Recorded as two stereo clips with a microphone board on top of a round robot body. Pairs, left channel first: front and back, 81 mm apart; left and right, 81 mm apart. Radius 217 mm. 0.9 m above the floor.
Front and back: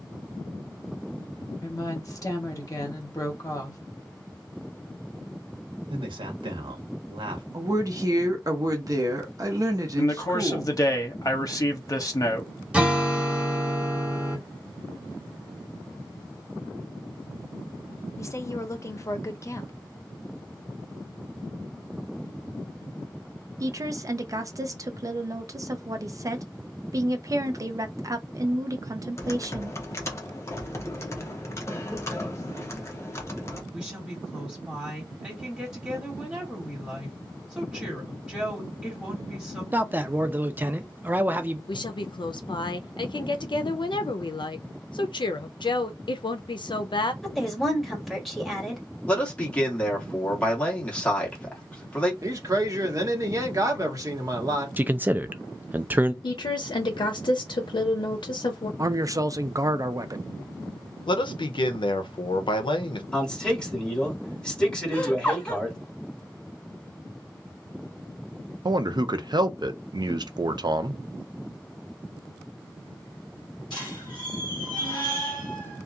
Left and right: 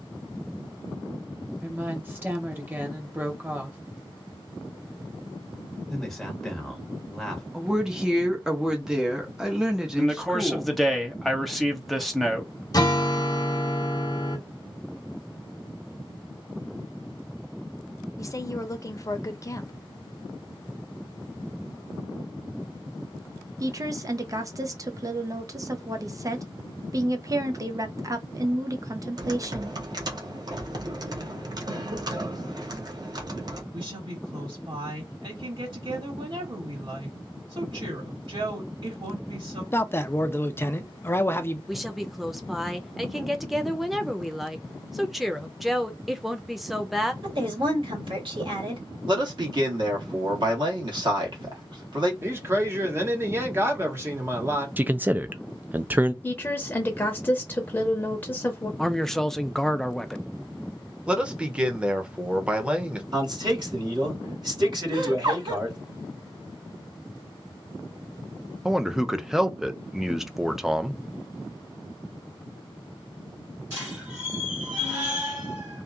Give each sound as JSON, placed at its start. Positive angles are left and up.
{"t": 1.6, "sound": "a woman speaking", "azimuth_deg": -30, "distance_m": 1.2}
{"t": 5.9, "sound": "a man speaking", "azimuth_deg": 175, "distance_m": 0.9}
{"t": 7.5, "sound": "a woman speaking", "azimuth_deg": -170, "distance_m": 1.0}
{"t": 10.0, "sound": "a man speaking", "azimuth_deg": 0, "distance_m": 1.0}
{"t": 12.7, "sound": "a guitar", "azimuth_deg": 110, "distance_m": 1.0}
{"t": 18.2, "sound": "a woman speaking", "azimuth_deg": 50, "distance_m": 0.7}
{"t": 23.6, "sound": "a woman speaking", "azimuth_deg": -135, "distance_m": 0.6}
{"t": 29.2, "sound": "typing on a keyboard", "azimuth_deg": -55, "distance_m": 0.8}
{"t": 33.7, "sound": "a woman speaking", "azimuth_deg": -90, "distance_m": 1.9}
{"t": 39.7, "sound": "a man speaking", "azimuth_deg": 130, "distance_m": 0.7}
{"t": 41.7, "sound": "a woman speaking", "azimuth_deg": 0, "distance_m": 0.6}
{"t": 47.2, "sound": "a woman speaking", "azimuth_deg": -90, "distance_m": 1.7}
{"t": 49.1, "sound": "a man speaking", "azimuth_deg": -75, "distance_m": 1.4}
{"t": 52.2, "sound": "a man speaking", "azimuth_deg": -140, "distance_m": 1.2}
{"t": 54.8, "sound": "a man speaking", "azimuth_deg": -135, "distance_m": 0.5}
{"t": 56.2, "sound": "a woman speaking", "azimuth_deg": 20, "distance_m": 0.6}
{"t": 58.8, "sound": "a man speaking", "azimuth_deg": 175, "distance_m": 0.5}
{"t": 61.1, "sound": "a man speaking", "azimuth_deg": -15, "distance_m": 0.7}
{"t": 63.1, "sound": "a man speaking", "azimuth_deg": -80, "distance_m": 1.8}
{"t": 64.9, "sound": "laughter", "azimuth_deg": -70, "distance_m": 1.3}
{"t": 68.7, "sound": "a man speaking", "azimuth_deg": -175, "distance_m": 0.6}
{"t": 73.7, "sound": "a squeak", "azimuth_deg": -30, "distance_m": 1.5}